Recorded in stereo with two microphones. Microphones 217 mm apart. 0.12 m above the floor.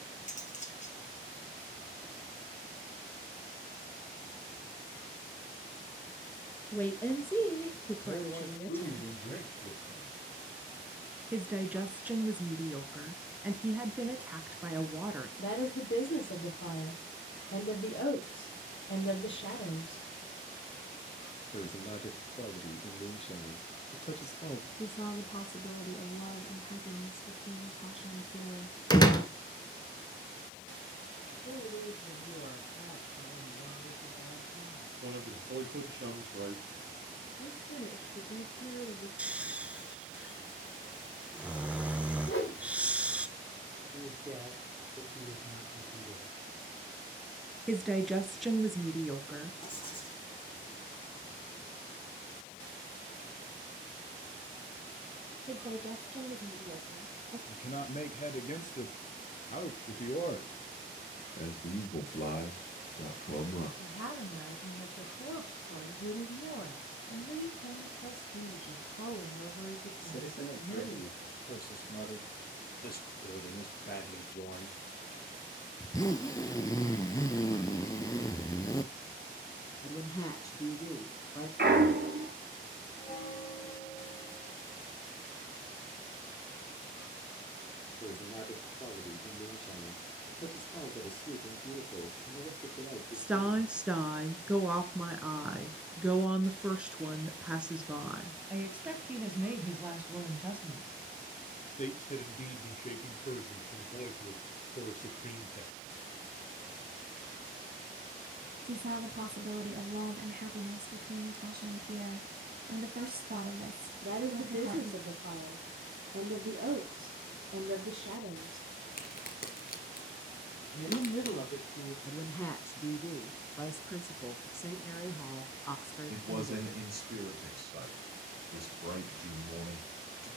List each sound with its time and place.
0.3 s cutlery clinking: 35° left (ahead or behind), 1.4 m
6.7 s a woman speaking: 10° left (ahead or behind), 1.9 m
8.0 s a man speaking: 70° left (ahead or behind), 6 m
11.3 s a woman speaking: 5° right (ahead or behind), 1.3 m
15.4 s a woman speaking: 60° left (ahead or behind), 3.5 m
21.5 s a man speaking: 30° left (ahead or behind), 1.4 m
24.8 s a woman speaking: 25° left (ahead or behind), 1.2 m
28.9 s a door slam: 20° left (ahead or behind), 1.3 m
31.4 s a man speaking: 40° left (ahead or behind), 5 m
35.0 s a man speaking: 55° right (ahead or behind), 3.5 m
37.4 s a woman speaking: 50° left (ahead or behind), 3.5 m
39.2 s snoring: 5° right (ahead or behind), 0.5 m
42.3 s a whoosh: 60° left (ahead or behind), 3.5 m
43.9 s a man speaking: 10° right (ahead or behind), 3.5 m
47.7 s a woman speaking: centre (ahead or behind), 1.4 m
49.6 s writing: 25° left (ahead or behind), 3 m
55.5 s a woman speaking: 30° right (ahead or behind), 3.5 m
57.5 s a man speaking: 35° left (ahead or behind), 1.6 m
61.4 s a man speaking: 50° left (ahead or behind), 2.5 m
63.8 s a woman speaking: 80° left, 5 m
70.0 s a man speaking: 65° left (ahead or behind), 5.5 m
71.5 s a man speaking: 45° left (ahead or behind), 3 m
75.8 s a zipper: 15° left (ahead or behind), 0.7 m
79.8 s a woman speaking: 15° left (ahead or behind), 1.2 m
81.6 s a clunk: 50° right (ahead or behind), 2.5 m
83.0 s a bell: 35° left (ahead or behind), 1.5 m
88.0 s a man speaking: 25° left (ahead or behind), 3 m
93.1 s a woman speaking: 5° right (ahead or behind), 1.4 m
98.5 s a woman speaking: 5° right (ahead or behind), 2 m
101.8 s a man speaking: 35° left (ahead or behind), 1.4 m
108.7 s a woman speaking: 45° right (ahead or behind), 2.5 m
114.0 s a woman speaking: 65° right (ahead or behind), 3.5 m
119.0 s a crack: 45° left (ahead or behind), 2.0 m
120.7 s a woman speaking: 70° left (ahead or behind), 4.5 m
122.0 s a woman speaking: 10° left (ahead or behind), 1.1 m
126.1 s a man speaking: 50° right (ahead or behind), 3.5 m